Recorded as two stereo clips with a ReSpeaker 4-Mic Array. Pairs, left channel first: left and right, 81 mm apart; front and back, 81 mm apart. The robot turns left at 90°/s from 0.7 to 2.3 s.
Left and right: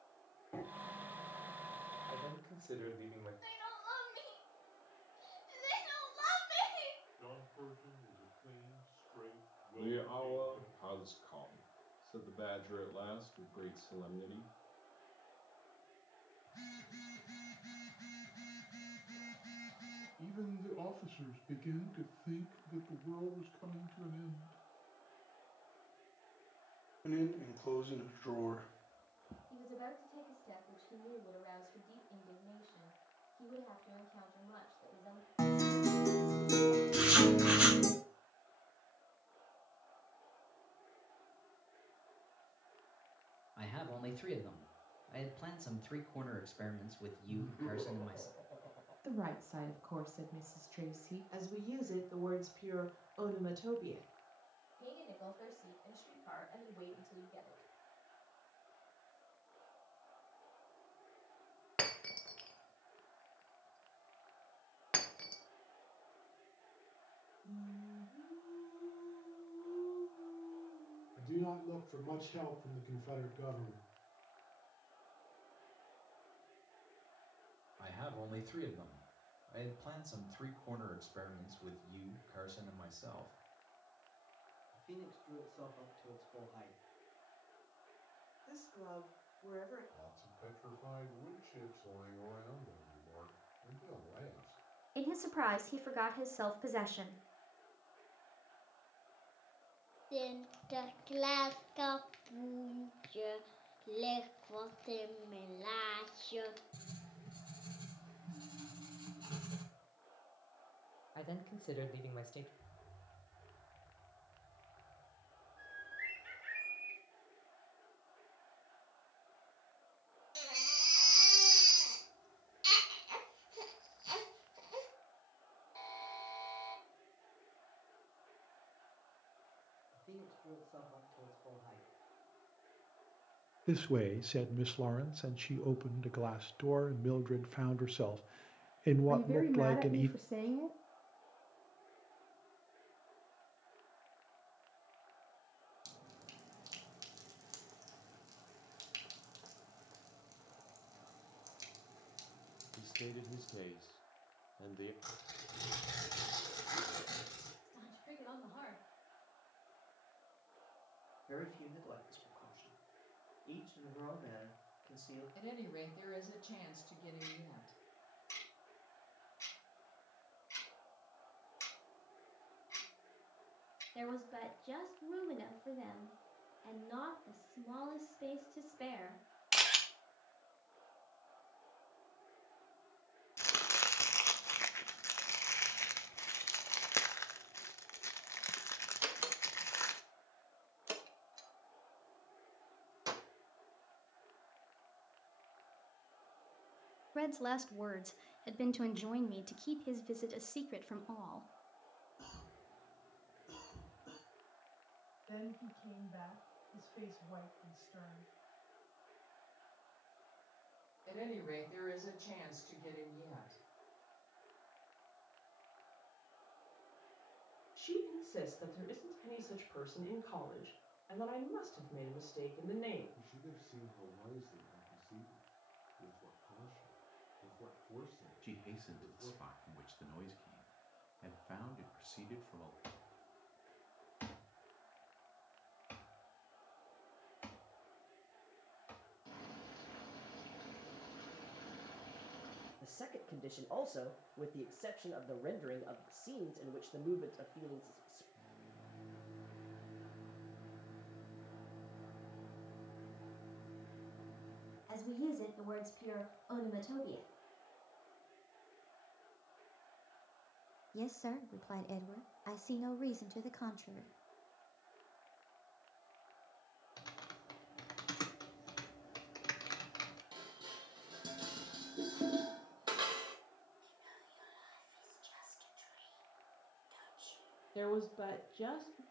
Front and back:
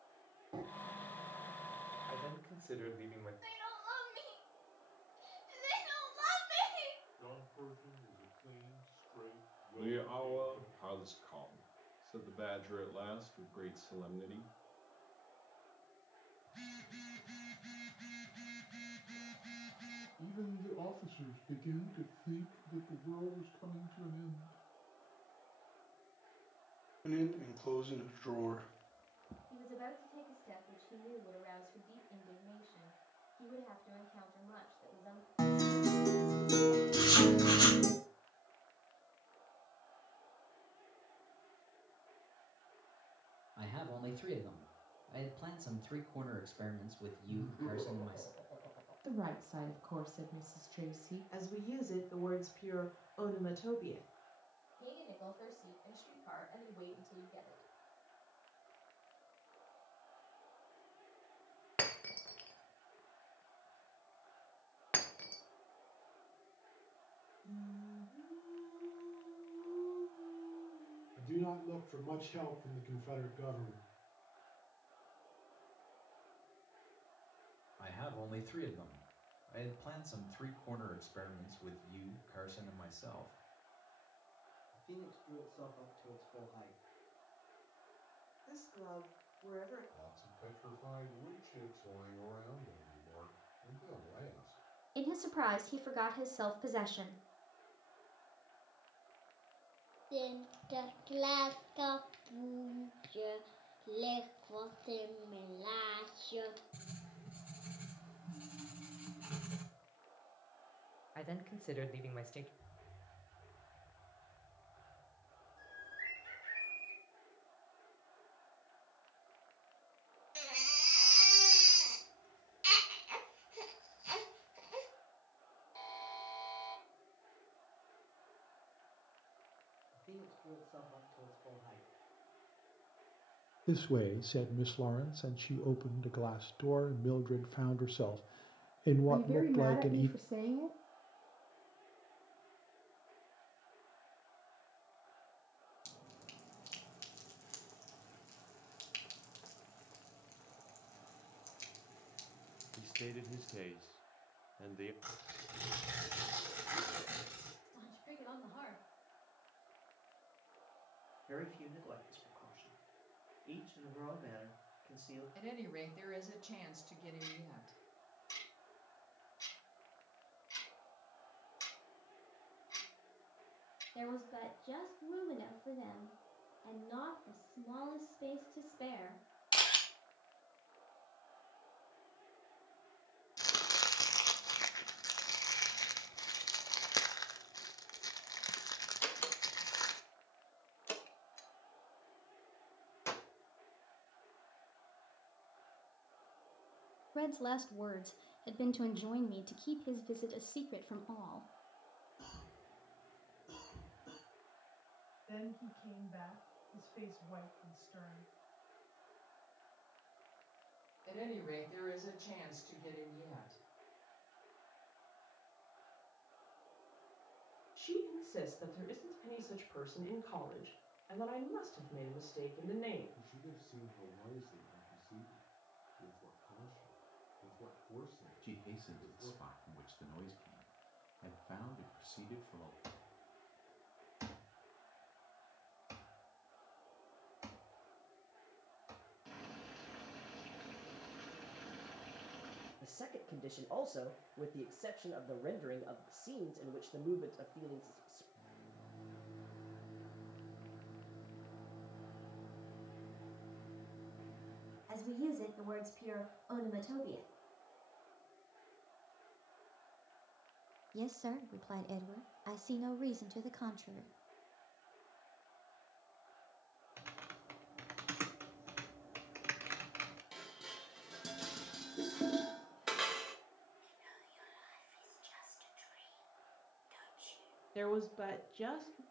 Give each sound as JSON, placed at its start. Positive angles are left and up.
{"t": 0.5, "sound": "breathing", "azimuth_deg": 155, "distance_m": 0.9}
{"t": 2.1, "sound": "a man speaking", "azimuth_deg": -95, "distance_m": 2.5}
{"t": 3.4, "sound": "crying", "azimuth_deg": 130, "distance_m": 2.5}
{"t": 7.2, "sound": "a man speaking", "azimuth_deg": 35, "distance_m": 7.5}
{"t": 9.8, "sound": "a man speaking", "azimuth_deg": 95, "distance_m": 2.5}
{"t": 16.5, "sound": "a phone buzzing", "azimuth_deg": 85, "distance_m": 1.9}
{"t": 20.2, "sound": "a man speaking", "azimuth_deg": 10, "distance_m": 5.5}
{"t": 27.1, "sound": "a drawer", "azimuth_deg": 60, "distance_m": 1.2}
{"t": 29.5, "sound": "a woman speaking", "azimuth_deg": 55, "distance_m": 4.5}
{"t": 35.4, "sound": "a guitar", "azimuth_deg": 40, "distance_m": 1.2}
{"t": 36.9, "sound": "writing", "azimuth_deg": -15, "distance_m": 4.5}
{"t": 43.6, "sound": "a man speaking", "azimuth_deg": 170, "distance_m": 2.5}
{"t": 47.3, "sound": "laughter", "azimuth_deg": 30, "distance_m": 5.5}
{"t": 49.0, "sound": "a woman speaking", "azimuth_deg": -145, "distance_m": 2.0}
{"t": 51.3, "sound": "a woman speaking", "azimuth_deg": -55, "distance_m": 2.5}
{"t": 54.8, "sound": "a woman speaking", "azimuth_deg": 40, "distance_m": 7.0}
{"t": 61.8, "sound": "breaking glass", "azimuth_deg": 35, "distance_m": 0.7}
{"t": 67.4, "sound": "singing", "azimuth_deg": 75, "distance_m": 4.0}
{"t": 71.2, "sound": "a man speaking", "azimuth_deg": 60, "distance_m": 5.5}
{"t": 77.8, "sound": "a man speaking", "azimuth_deg": -55, "distance_m": 2.5}
{"t": 84.7, "sound": "a man speaking", "azimuth_deg": -5, "distance_m": 4.0}
{"t": 88.5, "sound": "a woman speaking", "azimuth_deg": 45, "distance_m": 6.5}
{"t": 89.9, "sound": "a man speaking", "azimuth_deg": 40, "distance_m": 8.0}
{"t": 95.0, "sound": "a woman speaking", "azimuth_deg": -145, "distance_m": 1.2}
{"t": 100.1, "sound": "singing", "azimuth_deg": 170, "distance_m": 1.0}
{"t": 106.7, "sound": "writing", "azimuth_deg": -110, "distance_m": 1.6}
{"t": 111.2, "sound": "a man speaking", "azimuth_deg": 75, "distance_m": 1.4}
{"t": 112.6, "sound": "an explosion", "azimuth_deg": 65, "distance_m": 3.5}
{"t": 115.6, "sound": "a bird", "azimuth_deg": -20, "distance_m": 5.5}
{"t": 120.3, "sound": "a baby crying", "azimuth_deg": -115, "distance_m": 1.9}
{"t": 125.8, "sound": "a buzzer", "azimuth_deg": 45, "distance_m": 1.3}
{"t": 129.9, "sound": "a man speaking", "azimuth_deg": -120, "distance_m": 2.5}
{"t": 133.7, "sound": "a man speaking", "azimuth_deg": -10, "distance_m": 0.7}
{"t": 139.1, "sound": "a woman speaking", "azimuth_deg": -160, "distance_m": 0.8}
{"t": 145.8, "sound": "dripping", "azimuth_deg": -55, "distance_m": 1.6}
{"t": 152.8, "sound": "a man speaking", "azimuth_deg": 105, "distance_m": 0.8}
{"t": 155.0, "sound": "tearing paper", "azimuth_deg": 115, "distance_m": 5.5}
{"t": 157.7, "sound": "a woman speaking", "azimuth_deg": 45, "distance_m": 5.5}
{"t": 161.3, "sound": "a man speaking", "azimuth_deg": 110, "distance_m": 3.5}
{"t": 165.3, "sound": "a woman speaking", "azimuth_deg": 95, "distance_m": 2.5}
{"t": 167.2, "sound": "ticking", "azimuth_deg": 40, "distance_m": 7.5}
{"t": 173.9, "sound": "a woman speaking", "azimuth_deg": -5, "distance_m": 3.5}
{"t": 179.5, "sound": "a camera shutter", "azimuth_deg": -5, "distance_m": 1.4}
{"t": 183.4, "sound": "chopping", "azimuth_deg": 35, "distance_m": 0.6}
{"t": 189.0, "sound": "a door slam", "azimuth_deg": -45, "distance_m": 1.0}
{"t": 191.1, "sound": "a gunshot", "azimuth_deg": -55, "distance_m": 1.0}
{"t": 197.2, "sound": "a woman speaking", "azimuth_deg": 5, "distance_m": 0.9}
{"t": 202.2, "sound": "a cough", "azimuth_deg": 40, "distance_m": 3.0}
{"t": 205.3, "sound": "a woman speaking", "azimuth_deg": 55, "distance_m": 6.5}
{"t": 211.1, "sound": "a woman speaking", "azimuth_deg": 45, "distance_m": 4.5}
{"t": 217.8, "sound": "a woman speaking", "azimuth_deg": 45, "distance_m": 4.0}
{"t": 223.2, "sound": "a man speaking", "azimuth_deg": -10, "distance_m": 5.5}
{"t": 228.4, "sound": "a man speaking", "azimuth_deg": 10, "distance_m": 1.4}
{"t": 232.8, "sound": "an alarm clock", "azimuth_deg": 150, "distance_m": 1.2}
{"t": 239.2, "sound": "boiling", "azimuth_deg": 90, "distance_m": 4.5}
{"t": 242.8, "sound": "a man speaking", "azimuth_deg": -145, "distance_m": 1.0}
{"t": 248.3, "sound": "a microwave", "azimuth_deg": 15, "distance_m": 6.0}
{"t": 254.9, "sound": "a woman speaking", "azimuth_deg": 130, "distance_m": 4.0}
{"t": 260.9, "sound": "a woman speaking", "azimuth_deg": 140, "distance_m": 0.8}
{"t": 267.0, "sound": "typing on a keyboard", "azimuth_deg": 120, "distance_m": 0.8}
{"t": 270.3, "sound": "dishes clattering", "azimuth_deg": -95, "distance_m": 1.5}
{"t": 273.8, "sound": "whispering", "azimuth_deg": -110, "distance_m": 1.6}
{"t": 277.8, "sound": "a woman speaking", "azimuth_deg": 80, "distance_m": 1.6}